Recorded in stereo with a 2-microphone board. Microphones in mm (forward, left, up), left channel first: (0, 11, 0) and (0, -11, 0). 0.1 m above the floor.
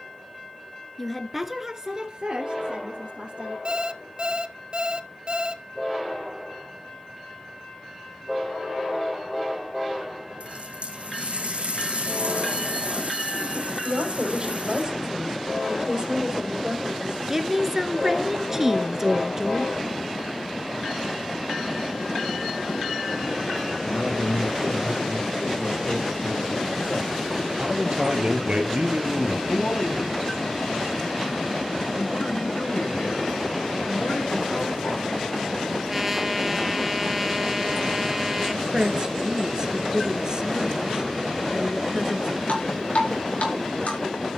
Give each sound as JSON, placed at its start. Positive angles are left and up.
{"t": 1.0, "sound": "a woman speaking", "side_deg": 15, "distance_m": 1.3}
{"t": 3.6, "sound": "an alarm clock", "side_deg": -45, "distance_m": 0.7}
{"t": 10.4, "sound": "a running tap", "side_deg": -65, "distance_m": 3.0}
{"t": 13.8, "sound": "a woman speaking", "side_deg": -35, "distance_m": 4.0}
{"t": 17.3, "sound": "a woman speaking", "side_deg": -15, "distance_m": 1.1}
{"t": 23.8, "sound": "a man speaking", "side_deg": 55, "distance_m": 3.5}
{"t": 27.6, "sound": "a man speaking", "side_deg": -45, "distance_m": 2.5}
{"t": 29.5, "sound": "a man speaking", "side_deg": 75, "distance_m": 5.5}
{"t": 35.9, "sound": "a trumpet", "side_deg": -10, "distance_m": 0.8}
{"t": 38.7, "sound": "a woman speaking", "side_deg": -35, "distance_m": 1.3}
{"t": 42.5, "sound": "dripping", "side_deg": 85, "distance_m": 5.5}